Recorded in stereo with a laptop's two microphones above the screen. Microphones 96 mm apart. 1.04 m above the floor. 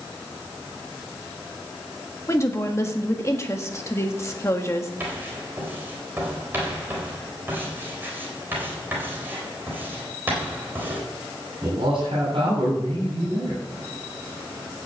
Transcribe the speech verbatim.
Winterbourne listened with interest to these disclosures. The lost half hour may be there.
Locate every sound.
2.3 s a woman speaking: 30° left (ahead or behind), 1.5 m
5.0 s writing: 20° right (ahead or behind), 3.5 m
11.6 s a man speaking: 60° right (ahead or behind), 8 m